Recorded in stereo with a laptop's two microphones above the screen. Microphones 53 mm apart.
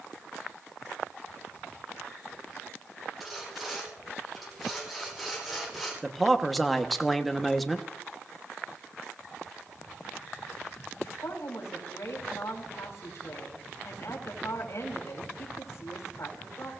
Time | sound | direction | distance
3.2 | sawing | centre (ahead or behind) | 8 m
6.0 | a man speaking | centre (ahead or behind) | 1.2 m
11.0 | a woman speaking | 60° left (ahead or behind) | 5.5 m